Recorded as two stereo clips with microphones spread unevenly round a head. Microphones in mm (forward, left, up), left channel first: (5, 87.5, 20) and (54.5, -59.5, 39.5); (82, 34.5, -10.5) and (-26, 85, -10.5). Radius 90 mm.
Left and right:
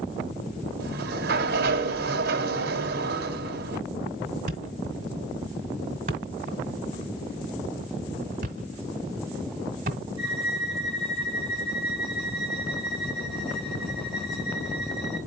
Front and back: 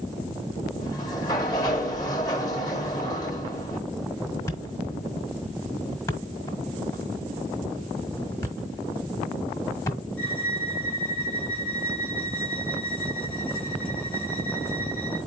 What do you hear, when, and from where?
0.8 s a sliding door: 95° right, 1.0 m
4.5 s a thud: 90° right, 1.4 m
10.2 s a violin: 50° left, 6.5 m